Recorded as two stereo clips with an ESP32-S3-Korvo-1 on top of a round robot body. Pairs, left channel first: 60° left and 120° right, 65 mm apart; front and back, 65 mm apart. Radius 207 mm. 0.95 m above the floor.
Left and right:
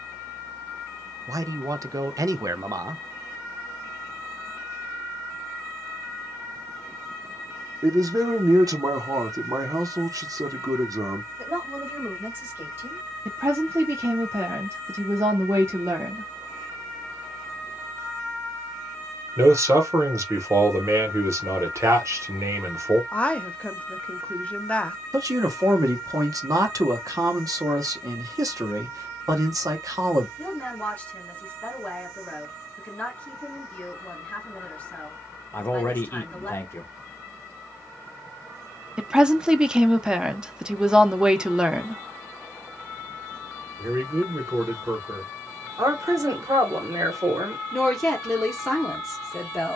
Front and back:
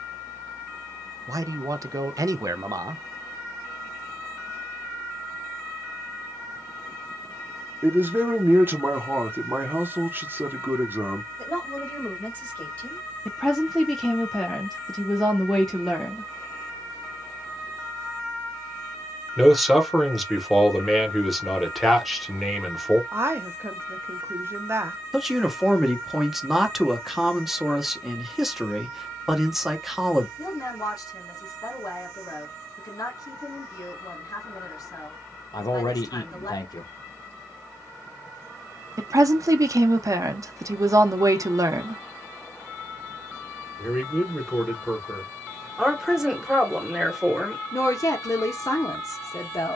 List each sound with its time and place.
1.3 s a man speaking: 150° right, 0.6 m
7.8 s a man speaking: 125° right, 1.0 m
11.4 s a woman speaking: 65° right, 1.8 m
13.2 s a woman speaking: 85° right, 0.9 m
19.4 s a man speaking: 90° right, 1.3 m
23.1 s a woman speaking: 130° left, 0.7 m
25.1 s a man speaking: 95° right, 1.0 m
30.4 s a woman speaking: 5° right, 1.6 m
35.5 s a man speaking: 5° left, 0.8 m
39.0 s a woman speaking: 165° left, 0.8 m
43.8 s a man speaking: 85° right, 1.5 m
45.8 s a woman speaking: 95° right, 1.3 m
47.7 s a woman speaking: 25° right, 1.2 m